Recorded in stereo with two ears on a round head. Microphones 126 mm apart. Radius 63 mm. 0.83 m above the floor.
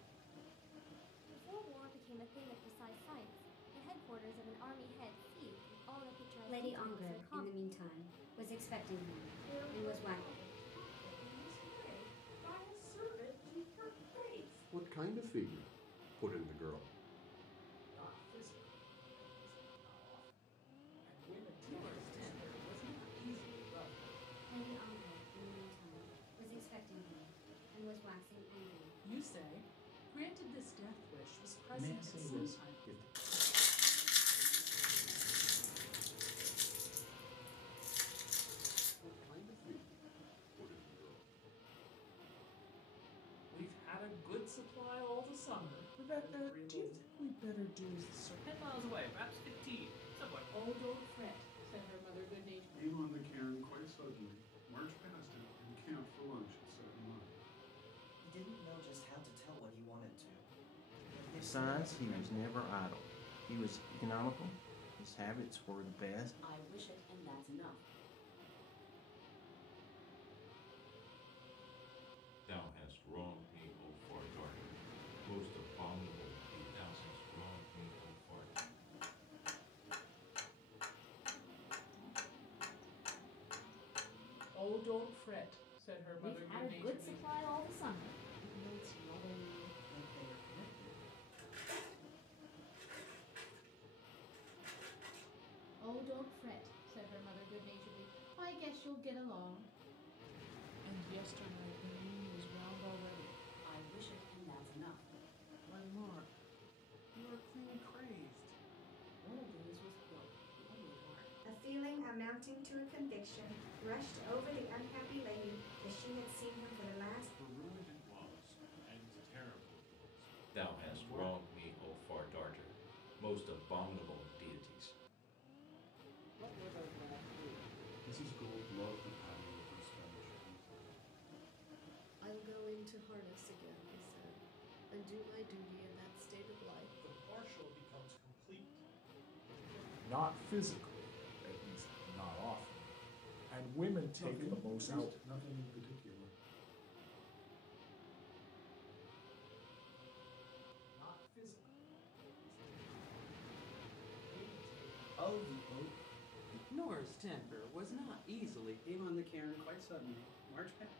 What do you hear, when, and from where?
1.3 s a woman speaking: centre (ahead or behind), 0.6 m
6.5 s a woman speaking: 50° left (ahead or behind), 1.2 m
9.2 s a woman speaking: 65° left (ahead or behind), 2.5 m
14.7 s a man speaking: 25° right (ahead or behind), 0.6 m
17.9 s a man speaking: 75° right (ahead or behind), 2 m
21.6 s a woman speaking: 75° left (ahead or behind), 2.5 m
24.5 s a woman speaking: 45° right (ahead or behind), 2 m
29.0 s a woman speaking: 20° left (ahead or behind), 0.9 m
31.7 s a man speaking: 20° right (ahead or behind), 0.9 m
33.1 s crumpling: 90° left, 1.0 m
39.0 s a man speaking: 25° left (ahead or behind), 0.8 m
43.5 s a woman speaking: 50° left (ahead or behind), 1.1 m
46.0 s a woman speaking: 25° left (ahead or behind), 0.7 m
48.5 s a man speaking: 10° right (ahead or behind), 0.9 m
50.5 s a woman speaking: 45° right (ahead or behind), 1.7 m
52.8 s a man speaking: 70° left (ahead or behind), 2.5 m
58.2 s a man speaking: 65° left (ahead or behind), 2.5 m
61.4 s a man speaking: 25° left (ahead or behind), 0.5 m
66.4 s a woman speaking: 50° left (ahead or behind), 1.8 m
72.5 s a man speaking: 70° left (ahead or behind), 2.5 m
76.7 s a man speaking: 80° left, 2.5 m
78.5 s ticking: 40° left (ahead or behind), 0.7 m
84.5 s a woman speaking: 50° left (ahead or behind), 1.1 m
86.2 s a woman speaking: 35° left (ahead or behind), 0.6 m
88.4 s a man speaking: 40° left (ahead or behind), 1.6 m
91.3 s cutlery clinking: 65° right (ahead or behind), 1.9 m
95.8 s a woman speaking: 25° right (ahead or behind), 0.8 m
100.8 s a woman speaking: 35° right (ahead or behind), 0.5 m
103.6 s a woman speaking: 70° left (ahead or behind), 2.5 m
105.7 s a woman speaking: 20° left (ahead or behind), 0.8 m
109.2 s a woman speaking: 35° right (ahead or behind), 1.2 m
111.4 s a woman speaking: 60° right (ahead or behind), 2 m
117.4 s a man speaking: 5° left (ahead or behind), 1.2 m
120.5 s a man speaking: 65° left (ahead or behind), 1.4 m
126.4 s a man speaking: 45° right (ahead or behind), 0.5 m
128.1 s a man speaking: 35° left (ahead or behind), 1.4 m
132.2 s a woman speaking: 60° right (ahead or behind), 0.8 m
137.0 s a man speaking: 65° right (ahead or behind), 1.5 m
140.0 s a man speaking: 15° right (ahead or behind), 0.6 m
144.2 s a man speaking: 15° right (ahead or behind), 1.6 m
150.9 s a man speaking: 75° left (ahead or behind), 3 m
155.2 s a man speaking: 35° left (ahead or behind), 0.9 m
156.7 s a woman speaking: centre (ahead or behind), 0.6 m
158.8 s a man speaking: 45° left (ahead or behind), 1.2 m